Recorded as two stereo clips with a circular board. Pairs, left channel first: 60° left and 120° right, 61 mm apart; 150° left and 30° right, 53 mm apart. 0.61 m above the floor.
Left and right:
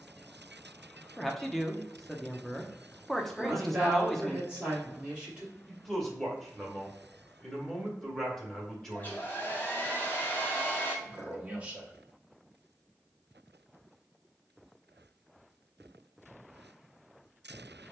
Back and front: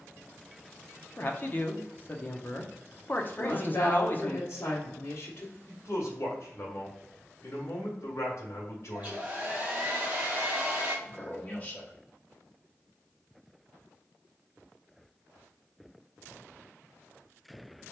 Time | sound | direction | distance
1.2 | a man speaking | 145° left | 0.7 m
3.4 | a woman speaking | 160° left | 1.3 m
5.7 | a man speaking | 140° left | 1.7 m
8.9 | a hair dryer | 25° left | 1.4 m
11.1 | a man speaking | 175° right | 1.3 m